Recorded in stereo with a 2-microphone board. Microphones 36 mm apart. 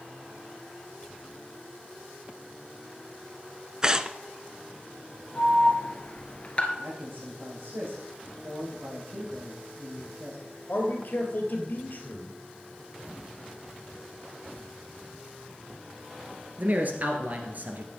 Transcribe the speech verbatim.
Are we careful to be true? The mirror is outlining the subject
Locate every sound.
3.8 s tearing paper: 20° right (ahead or behind), 0.6 m
5.3 s an alarm: 30° left (ahead or behind), 1.5 m
6.8 s a man speaking: 70° right (ahead or behind), 6 m
10.7 s a man speaking: 60° left (ahead or behind), 2.5 m
16.6 s a man speaking: 50° right (ahead or behind), 2 m